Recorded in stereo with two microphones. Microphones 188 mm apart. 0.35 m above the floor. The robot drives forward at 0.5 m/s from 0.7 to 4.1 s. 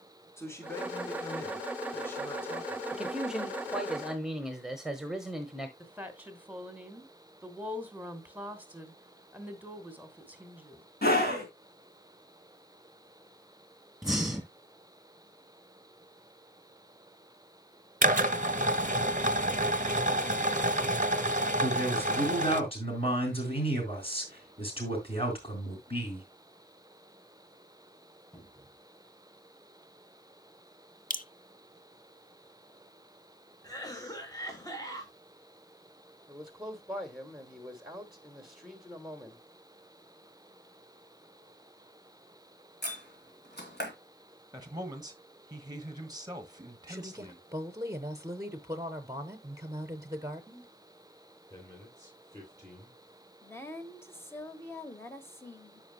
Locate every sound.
0.4 s a man speaking: 15° left (ahead or behind), 3.5 m; by 2.8 s 10° left (ahead or behind), 4.5 m
2.9 s a man speaking: 5° right (ahead or behind), 0.8 m
5.8 s a woman speaking: 10° right (ahead or behind), 1.4 m
11.0 s a scream: 55° left (ahead or behind), 4.5 m
14.0 s breathing: centre (ahead or behind), 2 m
18.0 s a drill: 45° right (ahead or behind), 0.7 m
21.6 s a man speaking: 30° left (ahead or behind), 4.5 m
28.3 s a cupboard door: 5° left (ahead or behind), 8 m
31.1 s dripping: 45° left (ahead or behind), 0.7 m
33.6 s a cough: 20° left (ahead or behind), 1.7 m
36.3 s a man speaking: centre (ahead or behind), 1.3 m
42.8 s a door slam: 60° left (ahead or behind), 2.5 m
44.5 s a man speaking: 20° right (ahead or behind), 1.4 m
46.9 s a woman speaking: 20° right (ahead or behind), 0.8 m
51.5 s a man speaking: 15° left (ahead or behind), 8 m
53.4 s a woman speaking: 15° left (ahead or behind), 1.2 m